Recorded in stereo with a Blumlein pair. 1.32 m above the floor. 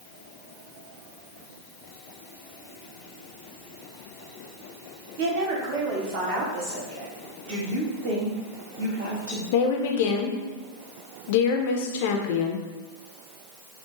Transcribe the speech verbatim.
He had never clearly thought out the subject. Do you think you have to... They would begin, "Dear Miss Champion,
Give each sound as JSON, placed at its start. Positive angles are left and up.
{"t": 5.2, "sound": "a woman speaking", "azimuth_deg": -45, "distance_m": 1.3}
{"t": 7.5, "sound": "a woman speaking", "azimuth_deg": -60, "distance_m": 2.0}
{"t": 9.5, "sound": "a woman speaking", "azimuth_deg": 50, "distance_m": 0.6}